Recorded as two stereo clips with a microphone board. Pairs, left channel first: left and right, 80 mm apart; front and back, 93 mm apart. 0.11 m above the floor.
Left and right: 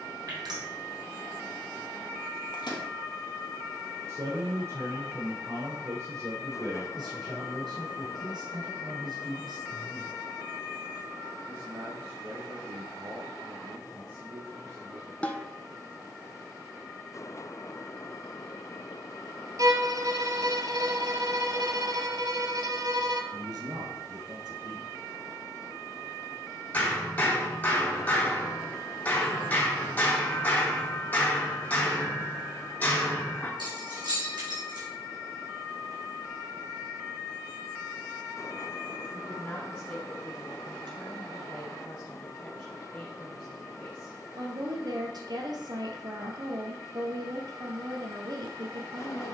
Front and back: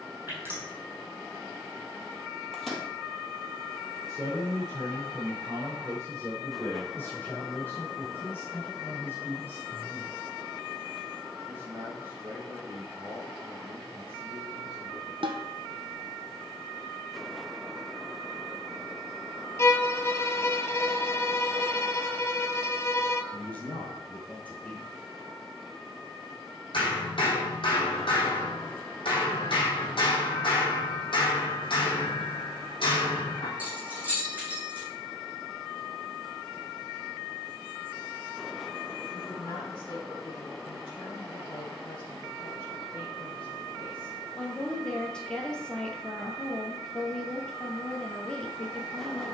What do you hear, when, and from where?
0.3 s dripping: 115° right, 3 m
2.5 s a microwave: 90° left, 3 m
4.1 s a man speaking: 125° right, 5 m
6.9 s a man speaking: 70° right, 4 m
11.5 s a man speaking: 120° right, 4.5 m
15.2 s a snare drum: 165° left, 1.2 m
19.6 s a violin: 55° right, 0.9 m
23.3 s a man speaking: 70° right, 3 m
26.7 s hammering: 25° left, 4 m
33.6 s keys jangling: 105° right, 5 m
39.1 s a woman speaking: 30° left, 3 m
44.4 s a woman speaking: 80° right, 2.5 m